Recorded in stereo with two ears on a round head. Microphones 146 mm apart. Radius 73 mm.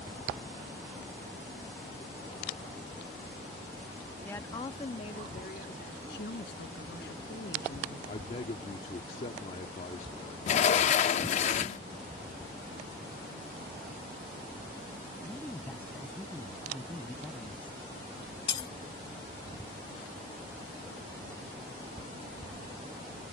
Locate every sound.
4.2 s a woman speaking: 10° left (ahead or behind); by 6.0 s 65° left (ahead or behind)
6.1 s a woman speaking: 75° left (ahead or behind)
8.1 s a man speaking: 45° left (ahead or behind)
10.5 s a sliding door: 40° left (ahead or behind)
15.2 s a woman speaking: 5° left (ahead or behind)
18.5 s breaking glass: 30° left (ahead or behind)